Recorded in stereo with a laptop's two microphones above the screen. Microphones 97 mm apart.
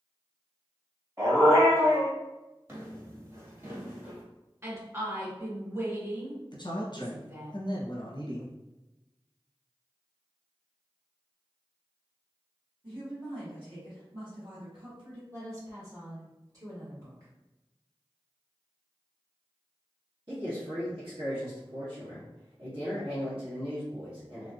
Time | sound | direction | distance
1.2 | a dog barking | 35° right (ahead or behind) | 1.9 m
2.7 | footsteps | 25° right (ahead or behind) | 1.1 m
4.6 | a woman speaking | 25° right (ahead or behind) | 1.4 m
6.5 | a man speaking | 50° left (ahead or behind) | 0.9 m
12.8 | a woman speaking | 55° right (ahead or behind) | 1.4 m
15.3 | a woman speaking | 40° right (ahead or behind) | 1.8 m
20.3 | a man speaking | 60° right (ahead or behind) | 1.3 m